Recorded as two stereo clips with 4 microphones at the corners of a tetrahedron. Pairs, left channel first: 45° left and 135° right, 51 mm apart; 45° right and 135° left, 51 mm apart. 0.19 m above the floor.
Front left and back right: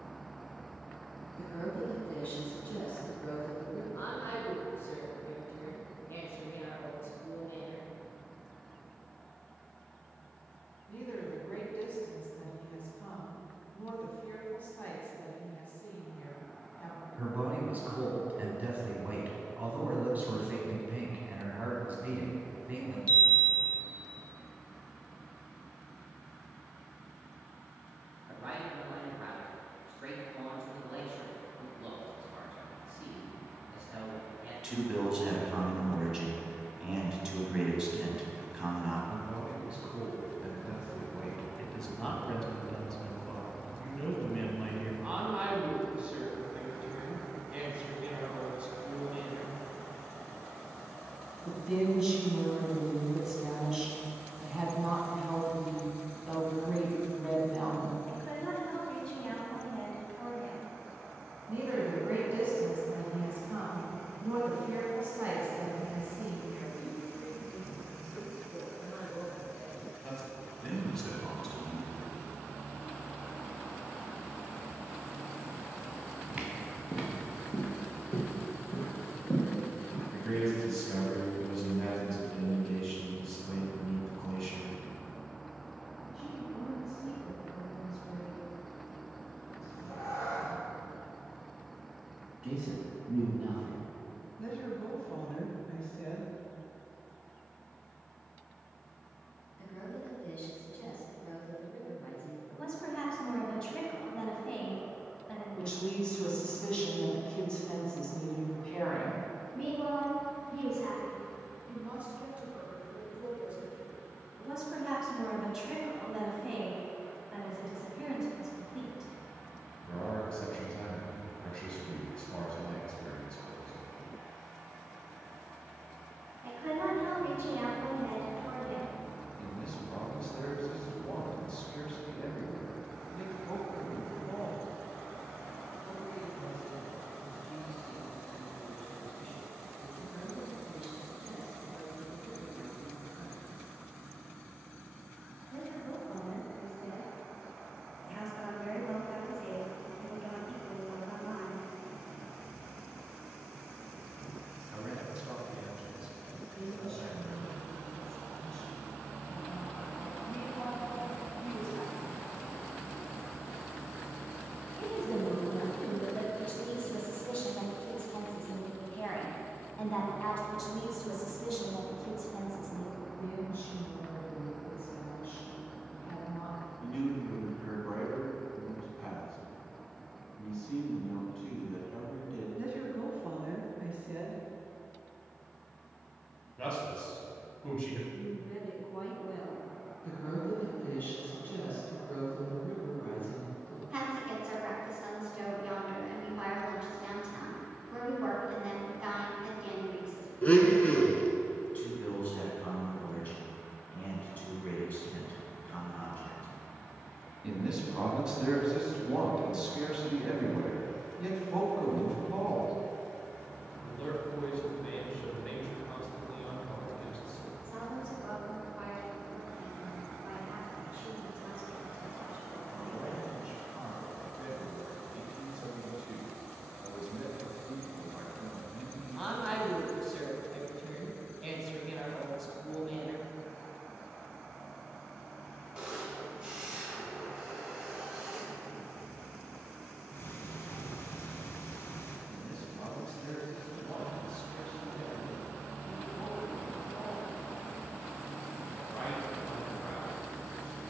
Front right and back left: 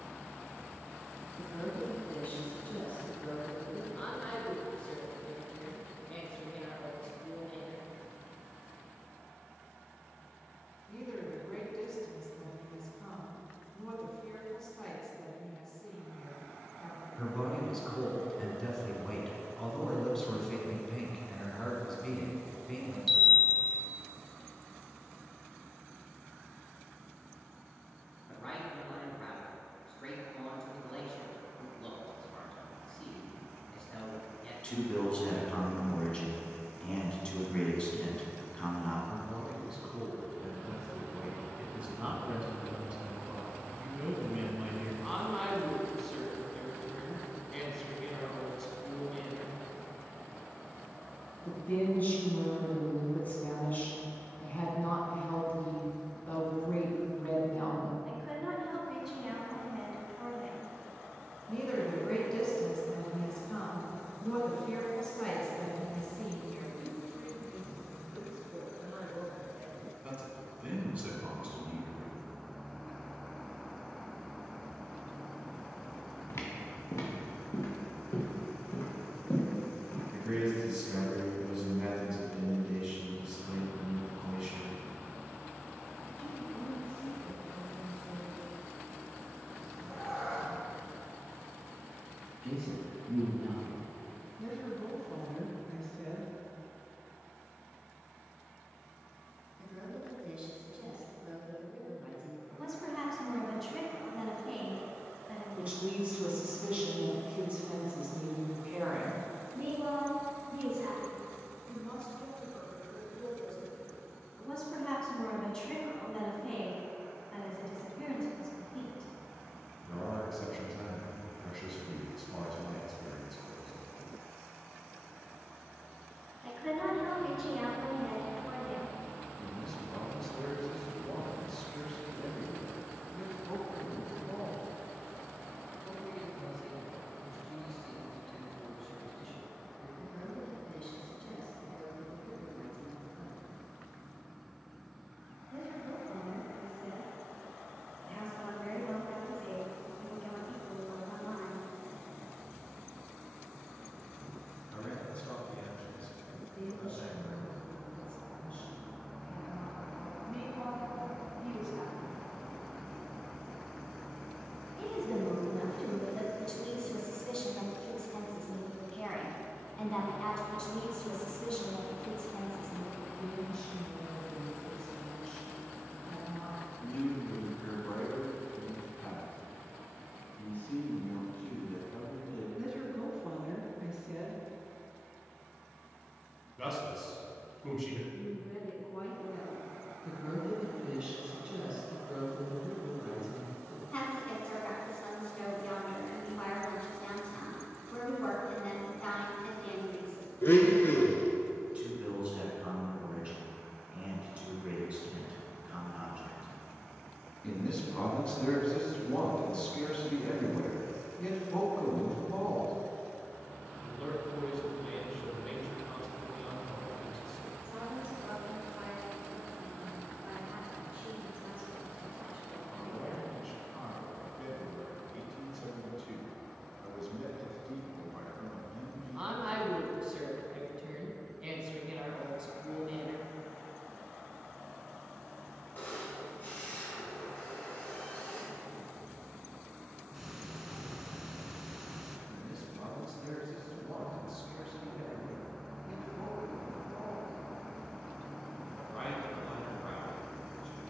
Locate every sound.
1.4 s a woman speaking: 5° right, 1.5 m
3.9 s a woman speaking: 20° left, 1.8 m
10.9 s a woman speaking: 30° left, 1.6 m
17.2 s a man speaking: 115° right, 1.3 m
23.1 s a chime: 55° left, 1.2 m
28.3 s a man speaking: 90° right, 1.3 m
34.6 s a man speaking: 75° right, 1.2 m
39.1 s a man speaking: 165° right, 1.4 m
41.6 s a man speaking: 110° left, 1.2 m
45.0 s a woman speaking: 120° right, 1.1 m
51.5 s a woman speaking: 60° right, 1.3 m
58.0 s a woman speaking: 70° left, 1.6 m
61.5 s a woman speaking: 110° right, 1.4 m
66.8 s a woman speaking: 85° left, 1.8 m
70.0 s a man speaking: 120° left, 1.4 m
76.3 s footsteps: 70° right, 1.1 m; by 80.0 s 5° left, 3.5 m
80.1 s a man speaking: 115° left, 1.6 m
86.1 s a woman speaking: 50° right, 1.2 m
89.6 s a cat meowing: 55° left, 1.8 m
92.4 s a man speaking: 165° left, 1.3 m
94.4 s a woman speaking: 25° left, 1.4 m
99.6 s a woman speaking: 85° left, 1.7 m
102.5 s a woman speaking: 40° left, 1.0 m
105.6 s a woman speaking: 100° left, 1.6 m
109.5 s a woman speaking: 140° left, 1.9 m
111.7 s a woman speaking: 100° right, 1.5 m
114.4 s a woman speaking: 75° right, 1.6 m
119.9 s a man speaking: 45° left, 1.0 m
126.4 s a woman speaking: 145° right, 1.4 m
129.4 s a man speaking: 15° left, 1.2 m
135.8 s a man speaking: 40° left, 1.5 m
140.0 s a woman speaking: 70° right, 1.2 m
145.5 s a woman speaking: 115° left, 2 m
148.1 s a woman speaking: 60° right, 1.0 m
154.7 s a man speaking: 75° right, 1.2 m
156.3 s a woman speaking: 20° right, 1.2 m
160.3 s a woman speaking: 70° left, 1.5 m
164.8 s a woman speaking: 30° left, 1.1 m
166.4 s a woman speaking: 10° left, 1.1 m
170.5 s a woman speaking: 45° right, 1.1 m
173.0 s a woman speaking: 30° left, 2.0 m
176.8 s a man speaking: 30° right, 1.3 m
182.6 s a woman speaking: 165° right, 1.2 m
186.6 s a man speaking: 55° left, 1.2 m
188.1 s a woman speaking: 15° right, 1.3 m
190.0 s a woman speaking: 75° left, 1.9 m
193.9 s a woman speaking: 80° right, 1.8 m
200.4 s a blender: 10° right, 0.6 m
201.7 s a man speaking: 85° left, 1.9 m
207.4 s a man speaking: 80° right, 1.2 m
213.8 s a man speaking: 20° left, 1.2 m
217.6 s a woman speaking: 170° left, 1.7 m
222.7 s a man speaking: 145° right, 1.2 m
229.2 s a woman speaking: 130° left, 1.0 m
235.8 s a camera shutter: 65° right, 2.0 m
240.1 s ticking: 55° left, 0.6 m
242.3 s a man speaking: 85° left, 1.4 m
248.8 s a man speaking: 25° left, 1.8 m